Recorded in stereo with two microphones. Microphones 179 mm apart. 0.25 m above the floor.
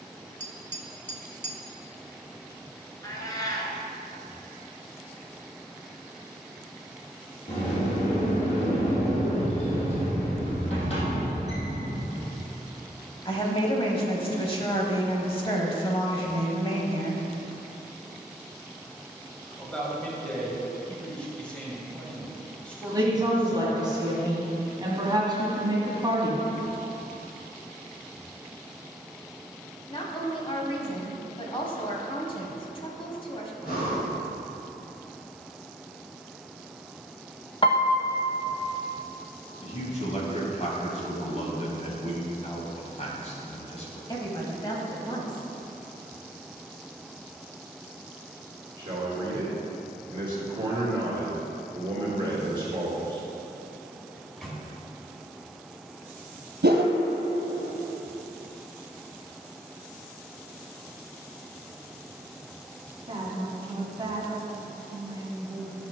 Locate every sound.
0.4 s tapping: 45° right (ahead or behind), 0.8 m
3.0 s a cat meowing: 20° left (ahead or behind), 1.3 m
7.5 s a sliding door: 40° left (ahead or behind), 2.5 m
13.2 s a woman speaking: 30° left (ahead or behind), 1.2 m
19.6 s a man speaking: 5° left (ahead or behind), 1.4 m
22.9 s a woman speaking: 25° right (ahead or behind), 1.6 m
29.9 s a woman speaking: 30° left (ahead or behind), 1.2 m
33.6 s breathing: 65° left (ahead or behind), 2.5 m
37.6 s a piano: 30° left (ahead or behind), 0.8 m
39.6 s a man speaking: 40° left (ahead or behind), 1.7 m
44.1 s a woman speaking: 25° left (ahead or behind), 1.5 m
48.8 s a man speaking: 25° right (ahead or behind), 2.5 m
54.2 s a microwave: centre (ahead or behind), 1.4 m
56.6 s a whoosh: 85° right, 1.1 m
63.1 s a woman speaking: 30° right (ahead or behind), 1.9 m